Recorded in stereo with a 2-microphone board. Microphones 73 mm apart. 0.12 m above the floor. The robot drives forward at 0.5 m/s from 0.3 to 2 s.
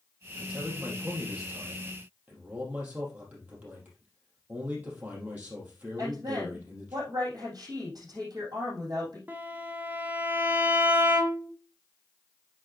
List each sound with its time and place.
0.4 s a man speaking: 20° right (ahead or behind), 5 m; by 7.0 s 25° right (ahead or behind), 4 m
6.0 s a woman speaking: 60° right (ahead or behind), 5 m
9.3 s a violin: 20° right (ahead or behind), 1.3 m